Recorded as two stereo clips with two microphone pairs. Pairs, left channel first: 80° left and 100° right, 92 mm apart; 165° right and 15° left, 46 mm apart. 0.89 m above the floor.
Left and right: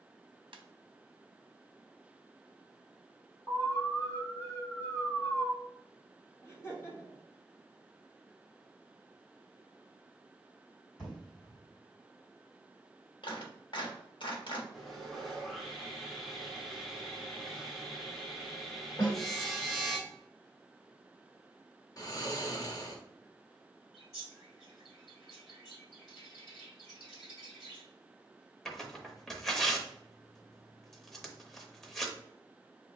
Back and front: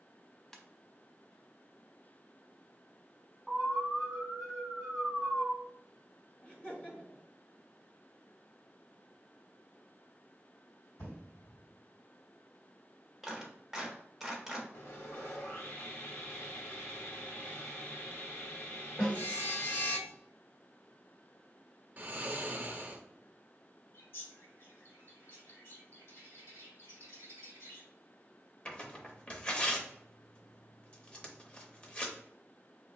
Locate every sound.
0.5 s a ringtone: 85° right, 0.6 m
3.5 s an alarm: 115° left, 1.4 m
6.4 s laughter: 140° left, 1.3 m
11.0 s an explosion: 175° left, 2 m
13.2 s a clap: 100° left, 1.1 m
14.7 s sawing: 170° left, 0.9 m
19.0 s a snare drum: 120° left, 1.6 m
22.0 s snoring: 45° left, 0.7 m
23.9 s a bird: 170° left, 2 m
28.6 s tearing paper: 165° left, 0.6 m